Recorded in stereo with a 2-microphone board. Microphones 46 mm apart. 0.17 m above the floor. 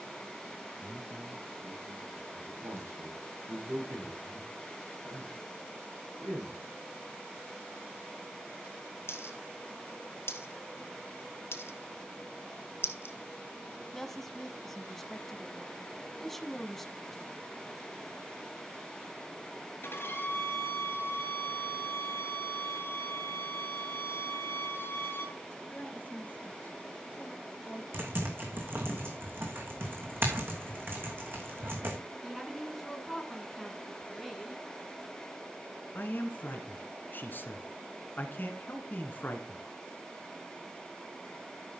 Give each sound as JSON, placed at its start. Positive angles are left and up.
{"t": 0.8, "sound": "a man speaking", "side_deg": -20, "distance_m": 1.1}
{"t": 2.3, "sound": "a man speaking", "side_deg": -75, "distance_m": 7.0}
{"t": 9.1, "sound": "a dropped coin", "side_deg": 65, "distance_m": 1.0}
{"t": 13.9, "sound": "a woman speaking", "side_deg": 5, "distance_m": 1.0}
{"t": 19.8, "sound": "a violin", "side_deg": 55, "distance_m": 2.5}
{"t": 25.6, "sound": "a woman speaking", "side_deg": 35, "distance_m": 3.5}
{"t": 27.9, "sound": "typing on a keyboard", "side_deg": -55, "distance_m": 2.5}
{"t": 32.2, "sound": "a woman speaking", "side_deg": -5, "distance_m": 2.0}
{"t": 35.9, "sound": "a man speaking", "side_deg": 45, "distance_m": 1.8}